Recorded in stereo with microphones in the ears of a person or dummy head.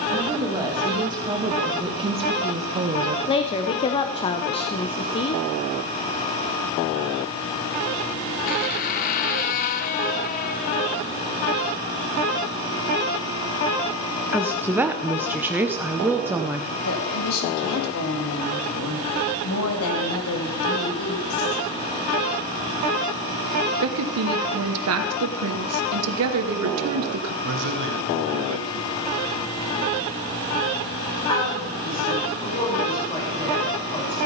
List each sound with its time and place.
0.1 s a woman speaking: 15° right (ahead or behind), 3 m; by 3.2 s 40° right (ahead or behind), 0.7 m
3.3 s a woman speaking: 30° left (ahead or behind), 0.6 m
8.5 s a squeak: 45° left (ahead or behind), 0.6 m
14.3 s a woman speaking: 5° right (ahead or behind), 0.7 m
16.8 s a woman speaking: 85° left, 2.5 m
23.8 s a woman speaking: 80° right, 1.1 m
27.4 s a man speaking: 60° right (ahead or behind), 1.8 m
31.3 s a woman speaking: 25° left (ahead or behind), 5.5 m